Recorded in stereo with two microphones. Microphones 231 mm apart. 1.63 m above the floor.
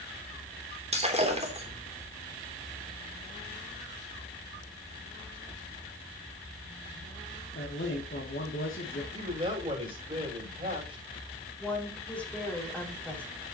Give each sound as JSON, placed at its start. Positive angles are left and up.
{"t": 0.9, "sound": "breaking glass", "side_deg": -25, "distance_m": 3.5}
{"t": 7.5, "sound": "a man speaking", "side_deg": 55, "distance_m": 2.5}
{"t": 9.1, "sound": "a man speaking", "side_deg": -20, "distance_m": 8.5}
{"t": 11.6, "sound": "a woman speaking", "side_deg": 5, "distance_m": 5.5}